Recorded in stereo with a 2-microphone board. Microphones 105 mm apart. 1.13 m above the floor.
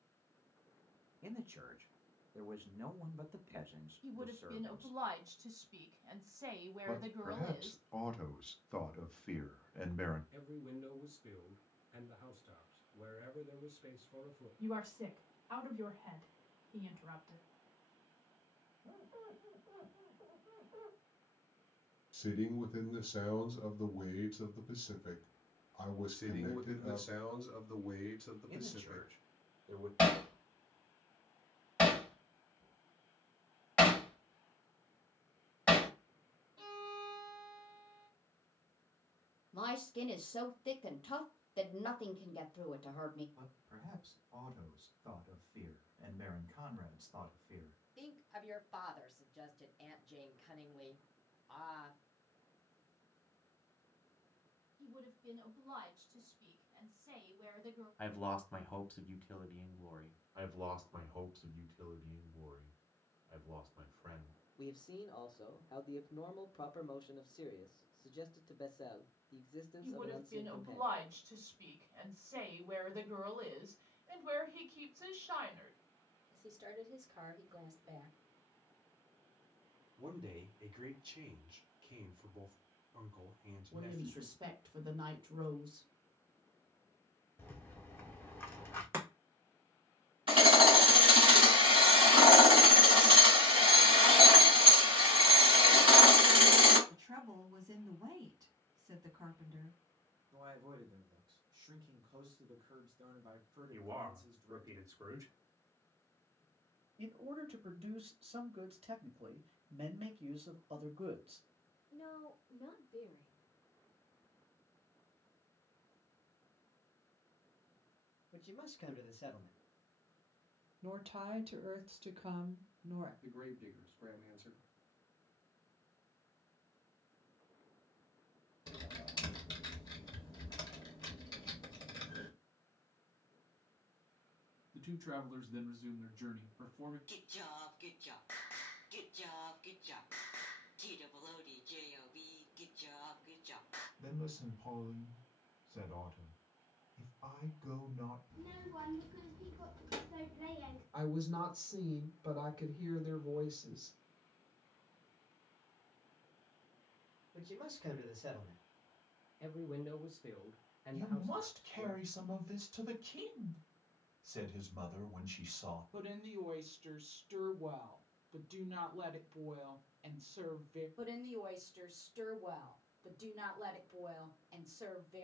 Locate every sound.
1.2 s a man speaking: 25° right (ahead or behind), 0.6 m
4.0 s a woman speaking: 30° right (ahead or behind), 0.7 m
6.9 s a man speaking: 10° left (ahead or behind), 0.6 m
10.3 s a man speaking: 40° right (ahead or behind), 1.6 m
14.6 s a woman speaking: 40° right (ahead or behind), 1.4 m
18.8 s a squeak: 45° right (ahead or behind), 1.4 m
22.1 s a man speaking: 50° left (ahead or behind), 0.8 m
26.1 s a man speaking: 10° left (ahead or behind), 0.7 m
28.5 s a man speaking: 70° right (ahead or behind), 1.0 m
30.0 s hammering: 10° left (ahead or behind), 1.2 m
36.6 s a violin: 40° right (ahead or behind), 0.8 m
39.5 s a woman speaking: 55° left (ahead or behind), 0.8 m
43.4 s a man speaking: 40° right (ahead or behind), 1.4 m
48.0 s a woman speaking: centre (ahead or behind), 0.8 m
54.8 s a woman speaking: 40° right (ahead or behind), 1.5 m
58.0 s a man speaking: 15° left (ahead or behind), 0.6 m
60.4 s a man speaking: 40° right (ahead or behind), 1.3 m
64.6 s a man speaking: 45° left (ahead or behind), 0.5 m
69.8 s a woman speaking: 35° right (ahead or behind), 1.4 m
76.3 s a woman speaking: 35° right (ahead or behind), 1.1 m
80.0 s a man speaking: 50° right (ahead or behind), 1.3 m
83.7 s a woman speaking: 45° right (ahead or behind), 1.1 m
87.4 s a rattle: 20° left (ahead or behind), 0.7 m
88.9 s chopping: 20° right (ahead or behind), 0.8 m
90.3 s hammering: 60° right (ahead or behind), 1.3 m
96.9 s a woman speaking: 35° right (ahead or behind), 1.5 m
100.3 s a man speaking: 40° right (ahead or behind), 0.8 m
103.7 s a man speaking: 30° right (ahead or behind), 1.0 m
107.0 s a man speaking: 75° right (ahead or behind), 1.1 m
111.9 s a woman speaking: 55° left (ahead or behind), 0.7 m
118.3 s a man speaking: 75° left (ahead or behind), 0.7 m
120.8 s a woman speaking: 70° right (ahead or behind), 0.6 m
123.2 s a man speaking: 25° right (ahead or behind), 1.2 m
128.7 s typing on a keyboard: 40° left (ahead or behind), 1.1 m
134.7 s a man speaking: 35° right (ahead or behind), 1.6 m
137.1 s singing: 20° left (ahead or behind), 0.5 m
144.0 s a man speaking: 40° right (ahead or behind), 1.5 m
148.3 s a child speaking: 40° right (ahead or behind), 1.2 m
150.9 s a woman speaking: 45° right (ahead or behind), 1.3 m
157.3 s a man speaking: 40° right (ahead or behind), 1.3 m
159.4 s a man speaking: 20° left (ahead or behind), 0.5 m
160.9 s a man speaking: 35° right (ahead or behind), 1.4 m
165.9 s a woman speaking: 80° right, 0.8 m
171.0 s a woman speaking: 35° right (ahead or behind), 1.2 m